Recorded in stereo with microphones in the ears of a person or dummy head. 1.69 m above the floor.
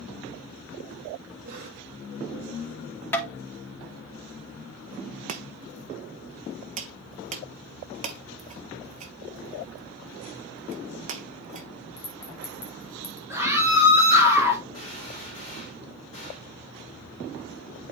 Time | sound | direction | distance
1.4 | a cough | 50° right (ahead or behind) | 1.1 m
3.1 | tapping | 15° left (ahead or behind) | 1.9 m
5.3 | chopping | 30° right (ahead or behind) | 0.8 m
12.0 | a rattle | 25° left (ahead or behind) | 0.7 m
13.3 | a scream | 10° right (ahead or behind) | 4 m
14.7 | a gunshot | 40° left (ahead or behind) | 3 m